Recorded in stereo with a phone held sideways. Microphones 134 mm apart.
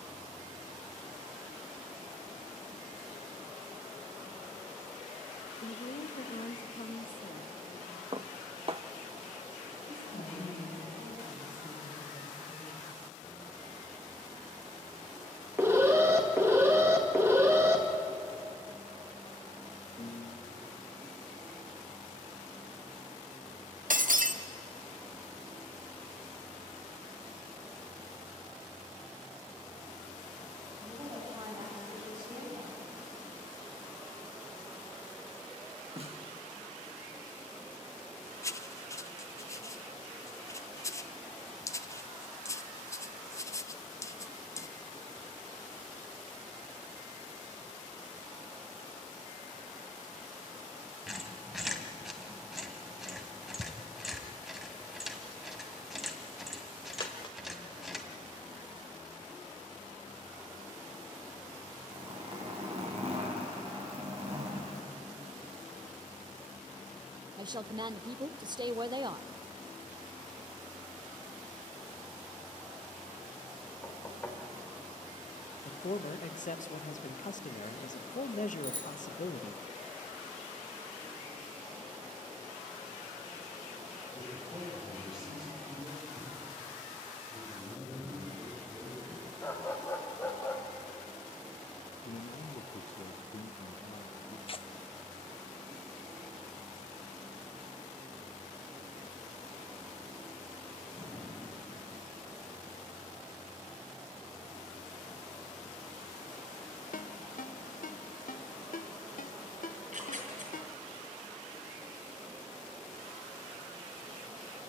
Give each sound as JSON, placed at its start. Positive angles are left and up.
{"t": 5.6, "sound": "a woman speaking", "side_deg": 50, "distance_m": 0.9}
{"t": 8.1, "sound": "dishes clattering", "side_deg": -40, "distance_m": 0.8}
{"t": 9.8, "sound": "a woman speaking", "side_deg": 85, "distance_m": 8.0}
{"t": 15.6, "sound": "an alarm", "side_deg": -20, "distance_m": 2.5}
{"t": 20.0, "sound": "a piano", "side_deg": 40, "distance_m": 1.4}
{"t": 23.9, "sound": "breaking glass", "side_deg": -75, "distance_m": 1.5}
{"t": 30.8, "sound": "a woman speaking", "side_deg": -30, "distance_m": 7.0}
{"t": 36.0, "sound": "a snare drum", "side_deg": -45, "distance_m": 2.0}
{"t": 38.4, "sound": "writing", "side_deg": 20, "distance_m": 0.5}
{"t": 51.1, "sound": "a squeak", "side_deg": 0, "distance_m": 2.0}
{"t": 57.0, "sound": "a dropped coin", "side_deg": 35, "distance_m": 2.0}
{"t": 61.9, "sound": "a zipper", "side_deg": -45, "distance_m": 5.0}
{"t": 67.4, "sound": "a woman speaking", "side_deg": -30, "distance_m": 0.6}
{"t": 73.8, "sound": "knocking", "side_deg": 15, "distance_m": 3.5}
{"t": 75.7, "sound": "a man speaking", "side_deg": 65, "distance_m": 0.8}
{"t": 78.6, "sound": "a bicycle bell", "side_deg": -30, "distance_m": 3.0}
{"t": 84.1, "sound": "a man speaking", "side_deg": -5, "distance_m": 7.0}
{"t": 89.4, "sound": "a dog barking", "side_deg": 20, "distance_m": 3.0}
{"t": 92.0, "sound": "a man speaking", "side_deg": 60, "distance_m": 0.5}
{"t": 94.5, "sound": "tearing paper", "side_deg": 40, "distance_m": 0.7}
{"t": 101.0, "sound": "an explosion", "side_deg": 10, "distance_m": 9.5}
{"t": 106.9, "sound": "a ringtone", "side_deg": 85, "distance_m": 0.7}
{"t": 109.7, "sound": "tearing paper", "side_deg": -70, "distance_m": 6.0}